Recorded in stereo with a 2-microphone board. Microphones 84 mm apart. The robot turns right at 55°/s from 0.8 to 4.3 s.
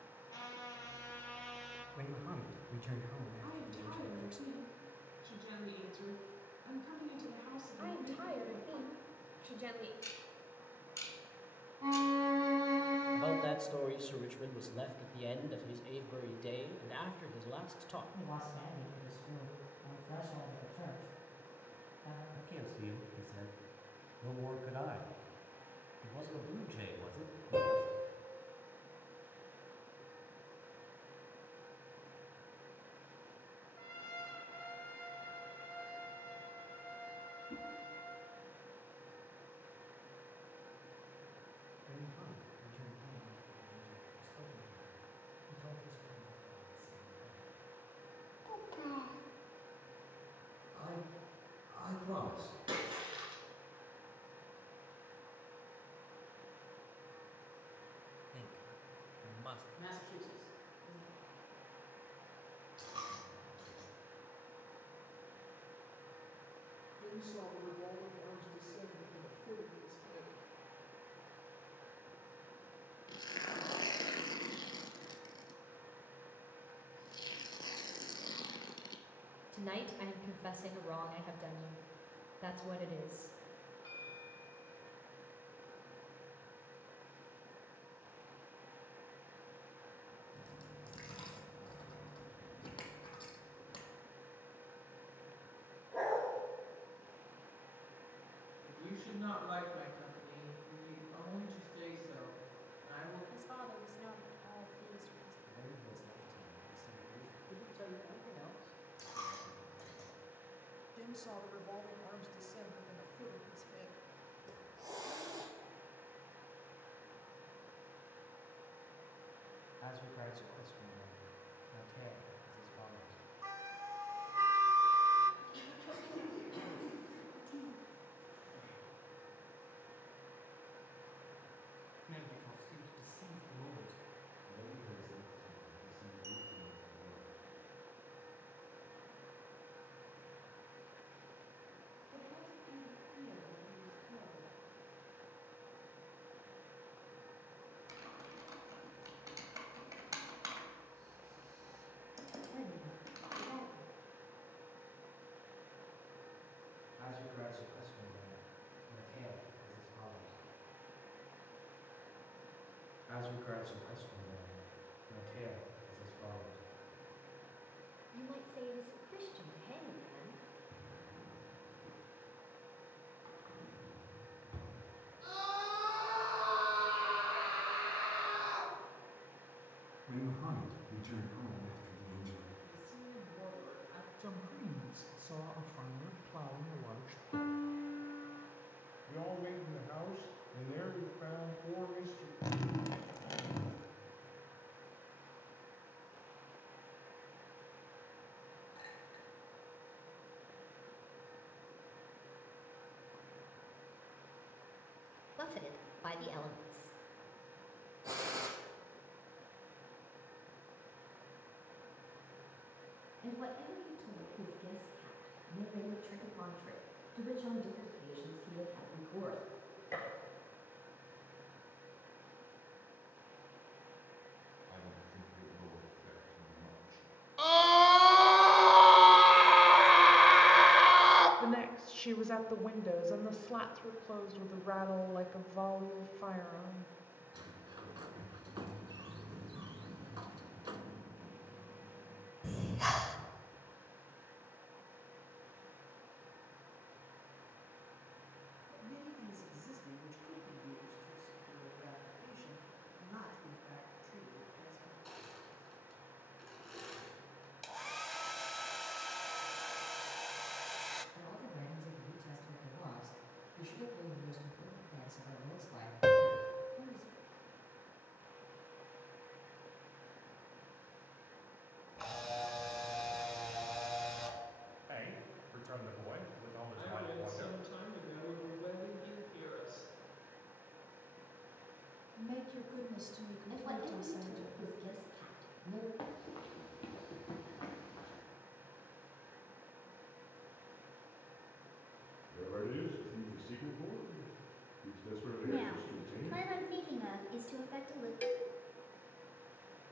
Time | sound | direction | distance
0.3 | a trumpet | 135° left | 2 m
1.9 | a man speaking | 10° right (ahead or behind) | 1.2 m
3.4 | a woman speaking | 120° right | 3 m
7.8 | a woman speaking | 20° right (ahead or behind) | 1.5 m
10.0 | ticking | 40° left (ahead or behind) | 1.6 m
11.8 | a violin | 55° right (ahead or behind) | 1.5 m
13.2 | a man speaking | 10° left (ahead or behind) | 1.0 m
18.1 | a man speaking | 50° left (ahead or behind) | 2 m
22.3 | a man speaking | 25° right (ahead or behind) | 1.6 m
27.5 | a piano | 30° right (ahead or behind) | 4 m
33.8 | a trumpet | 50° left (ahead or behind) | 4.5 m
37.5 | a whoosh | 75° left (ahead or behind) | 3 m
41.9 | a man speaking | 25° right (ahead or behind) | 1.5 m
48.5 | a child speaking | 60° left (ahead or behind) | 1.4 m
50.7 | a man speaking | 70° right (ahead or behind) | 4.5 m
52.7 | a splash | 80° right | 3 m
58.3 | a man speaking | 15° right (ahead or behind) | 1.0 m
59.8 | a woman speaking | 50° left (ahead or behind) | 4.5 m
62.8 | a dropped coin | 70° right (ahead or behind) | 3.5 m
67.0 | a woman speaking | 80° left | 5 m
73.1 | tearing paper | 60° left (ahead or behind) | 0.9 m
79.5 | a woman speaking | 20° right (ahead or behind) | 0.9 m
83.8 | a bell | 60° left (ahead or behind) | 3.5 m
90.3 | a dropped coin | 80° left | 1.7 m
95.9 | a dog barking | 5° left (ahead or behind) | 4.5 m
98.6 | a woman speaking | 75° right (ahead or behind) | 5.5 m
103.3 | a woman speaking | centre (ahead or behind) | 1.7 m
105.5 | a man speaking | 40° left (ahead or behind) | 2 m
107.5 | a man speaking | 15° left (ahead or behind) | 0.9 m
109.0 | a dropped coin | 45° left (ahead or behind) | 3.5 m
111.0 | a woman speaking | 5° left (ahead or behind) | 1.3 m
114.4 | a hiss | 50° right (ahead or behind) | 1.9 m
119.8 | a man speaking | 55° left (ahead or behind) | 1.7 m
123.4 | a flute | 40° right (ahead or behind) | 0.7 m
125.4 | throat clearing | 70° left (ahead or behind) | 5.5 m
132.1 | a man speaking | 20° left (ahead or behind) | 2 m
134.5 | a man speaking | 75° right (ahead or behind) | 5.5 m
136.2 | a clink | 35° right (ahead or behind) | 1.3 m
142.1 | a woman speaking | 65° right (ahead or behind) | 5 m
147.9 | typing on a keyboard | 45° right (ahead or behind) | 1.9 m
152.5 | a woman speaking | 25° right (ahead or behind) | 3.5 m
157.0 | a man speaking | 50° right (ahead or behind) | 4.5 m
163.1 | a man speaking | 5° left (ahead or behind) | 5 m
168.1 | a woman speaking | 20° right (ahead or behind) | 1.1 m
170.7 | a drawer | 75° right (ahead or behind) | 1.6 m
175.2 | a scream | 70° right (ahead or behind) | 4.5 m
180.1 | a man speaking | 55° right (ahead or behind) | 3 m
182.6 | a woman speaking | 70° right (ahead or behind) | 3.5 m
184.2 | a woman speaking | 20° right (ahead or behind) | 0.9 m
187.3 | a piano | 80° left | 0.7 m
189.1 | a man speaking | 35° left (ahead or behind) | 1.1 m
192.4 | dripping | 50° left (ahead or behind) | 0.5 m
198.8 | a clink | 80° left | 3 m
205.4 | a woman speaking | 20° left (ahead or behind) | 1.0 m
208.0 | a gunshot | 40° right (ahead or behind) | 1.9 m
213.2 | a woman speaking | 20° right (ahead or behind) | 2.5 m
219.9 | a gunshot | 30° left (ahead or behind) | 5 m
224.7 | a man speaking | 50° right (ahead or behind) | 2.5 m
227.4 | a scream | centre (ahead or behind) | 0.9 m
231.4 | a woman speaking | 10° left (ahead or behind) | 1.0 m
237.3 | a sliding door | 70° right (ahead or behind) | 0.6 m
242.4 | breathing | centre (ahead or behind) | 0.8 m
248.7 | a man speaking | 35° right (ahead or behind) | 3 m
255.1 | crushing | 5° left (ahead or behind) | 2 m
257.6 | a hair dryer | centre (ahead or behind) | 0.5 m
261.1 | a man speaking | 60° left (ahead or behind) | 3 m
266.0 | a piano | 5° right (ahead or behind) | 0.7 m
272.0 | a camera shutter | 5° left (ahead or behind) | 1.9 m
274.9 | a man speaking | 45° right (ahead or behind) | 2 m
276.7 | a woman speaking | 75° left (ahead or behind) | 4 m
282.2 | a woman speaking | 60° right (ahead or behind) | 2 m
283.5 | a woman speaking | 60° right (ahead or behind) | 3 m
286.0 | running footsteps | 80° left | 2.5 m
292.3 | a man speaking | 40° left (ahead or behind) | 3 m
295.4 | a woman speaking | 20° right (ahead or behind) | 2.0 m
298.2 | a cowbell | 20° left (ahead or behind) | 0.9 m